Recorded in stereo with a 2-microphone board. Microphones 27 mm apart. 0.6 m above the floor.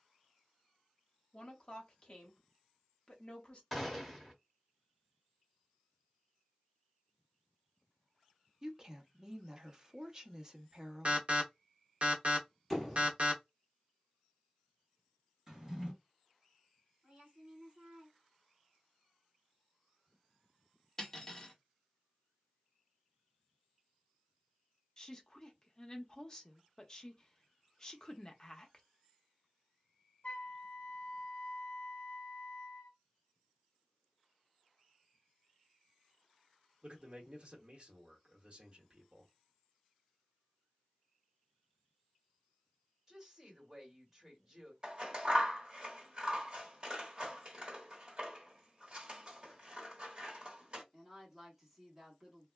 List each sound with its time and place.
1.3 s a woman speaking: 35° left (ahead or behind), 0.9 m
3.7 s a gunshot: 5° right (ahead or behind), 0.9 m
8.6 s a woman speaking: 30° right (ahead or behind), 0.6 m
11.1 s an alarm: 55° right (ahead or behind), 0.7 m
12.7 s a squeak: centre (ahead or behind), 0.9 m
15.5 s a drawer: 20° right (ahead or behind), 1.6 m
17.0 s a woman speaking: 65° right (ahead or behind), 1.6 m
21.0 s cutlery clinking: 15° left (ahead or behind), 0.8 m
25.0 s a woman speaking: 20° left (ahead or behind), 0.6 m
30.2 s a flute: 75° left (ahead or behind), 0.6 m
36.8 s a man speaking: 45° right (ahead or behind), 1.1 m
43.1 s a woman speaking: 15° right (ahead or behind), 1.6 m
44.8 s scissors: 35° right (ahead or behind), 1.2 m
50.9 s a woman speaking: 15° right (ahead or behind), 1.4 m